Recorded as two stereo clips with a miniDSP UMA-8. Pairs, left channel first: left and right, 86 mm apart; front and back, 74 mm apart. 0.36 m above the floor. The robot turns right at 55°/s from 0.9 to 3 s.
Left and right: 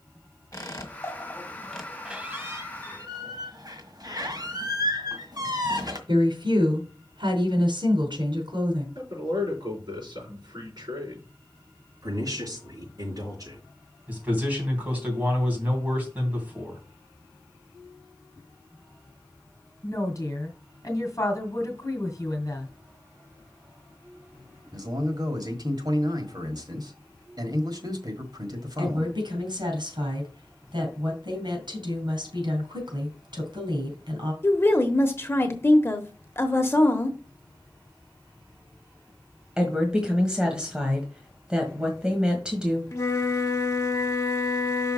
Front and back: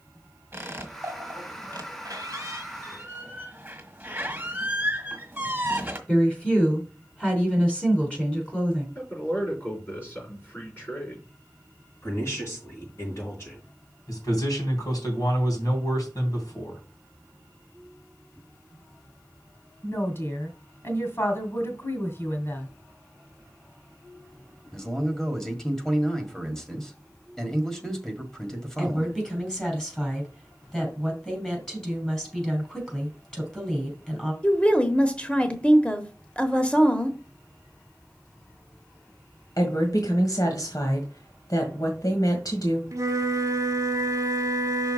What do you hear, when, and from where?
0.5 s a squeak: 130° left, 1.5 m; by 6.0 s 115° right, 1.5 m
6.1 s a woman speaking: 75° right, 3.5 m
8.9 s a man speaking: 60° right, 4.5 m
12.0 s a woman speaking: 45° right, 4.5 m
14.1 s a man speaking: 20° right, 3 m
19.8 s a woman speaking: 45° left, 1.8 m
24.7 s a man speaking: 80° right, 1.6 m
28.8 s a woman speaking: 80° right, 3.5 m
34.4 s a woman speaking: 60° left, 1.1 m
39.6 s a woman speaking: 10° right, 1.5 m
42.9 s a flute: 145° left, 0.8 m